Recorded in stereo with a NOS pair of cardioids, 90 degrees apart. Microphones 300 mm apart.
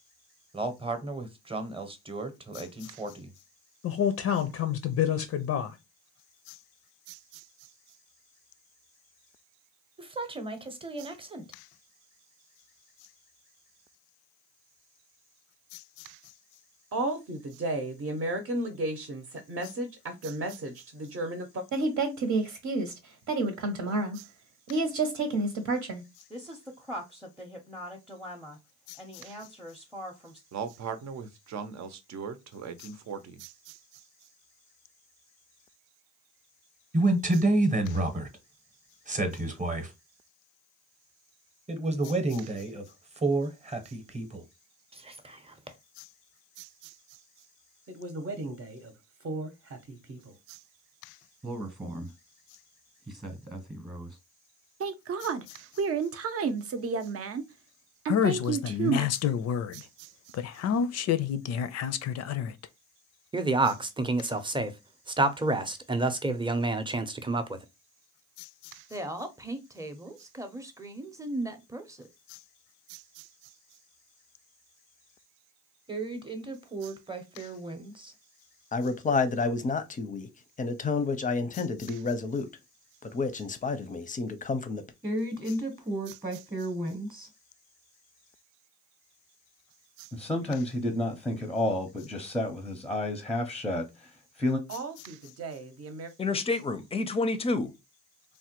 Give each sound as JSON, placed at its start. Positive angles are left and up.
{"t": 0.5, "sound": "a man speaking", "azimuth_deg": -20, "distance_m": 0.8}
{"t": 3.8, "sound": "a man speaking", "azimuth_deg": 55, "distance_m": 0.5}
{"t": 10.0, "sound": "a woman speaking", "azimuth_deg": -15, "distance_m": 0.8}
{"t": 16.9, "sound": "a woman speaking", "azimuth_deg": -45, "distance_m": 0.7}
{"t": 21.7, "sound": "a woman speaking", "azimuth_deg": -70, "distance_m": 0.8}
{"t": 26.3, "sound": "a woman speaking", "azimuth_deg": 0, "distance_m": 0.6}
{"t": 30.5, "sound": "a man speaking", "azimuth_deg": -60, "distance_m": 0.6}
{"t": 36.9, "sound": "a man speaking", "azimuth_deg": -25, "distance_m": 0.9}
{"t": 41.7, "sound": "a man speaking", "azimuth_deg": -20, "distance_m": 0.8}
{"t": 44.9, "sound": "whispering", "azimuth_deg": -20, "distance_m": 0.7}
{"t": 47.9, "sound": "a man speaking", "azimuth_deg": -40, "distance_m": 0.8}
{"t": 51.4, "sound": "a man speaking", "azimuth_deg": -15, "distance_m": 1.0}
{"t": 54.8, "sound": "a woman speaking", "azimuth_deg": -50, "distance_m": 0.6}
{"t": 58.1, "sound": "a man speaking", "azimuth_deg": 55, "distance_m": 0.5}
{"t": 63.3, "sound": "a man speaking", "azimuth_deg": -15, "distance_m": 0.6}
{"t": 68.9, "sound": "a woman speaking", "azimuth_deg": -10, "distance_m": 0.6}
{"t": 75.9, "sound": "a woman speaking", "azimuth_deg": -15, "distance_m": 0.8}
{"t": 78.7, "sound": "a man speaking", "azimuth_deg": 25, "distance_m": 0.6}
{"t": 85.0, "sound": "a woman speaking", "azimuth_deg": -15, "distance_m": 0.9}
{"t": 90.1, "sound": "a man speaking", "azimuth_deg": 5, "distance_m": 0.6}
{"t": 94.7, "sound": "a woman speaking", "azimuth_deg": -50, "distance_m": 0.8}
{"t": 96.2, "sound": "a man speaking", "azimuth_deg": 20, "distance_m": 0.5}